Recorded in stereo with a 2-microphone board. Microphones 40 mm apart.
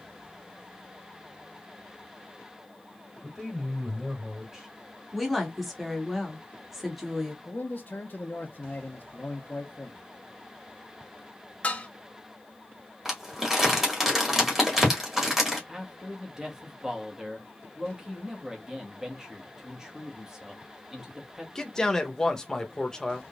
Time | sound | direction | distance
3.2 | a man speaking | 10° right (ahead or behind) | 2.5 m
5.1 | a woman speaking | centre (ahead or behind) | 1.6 m
7.5 | a man speaking | 50° left (ahead or behind) | 1.0 m
11.6 | dishes clattering | 35° left (ahead or behind) | 1.0 m
13.1 | crumpling | 10° right (ahead or behind) | 2 m
15.7 | a man speaking | 15° right (ahead or behind) | 1.6 m
21.6 | a man speaking | 15° left (ahead or behind) | 1.0 m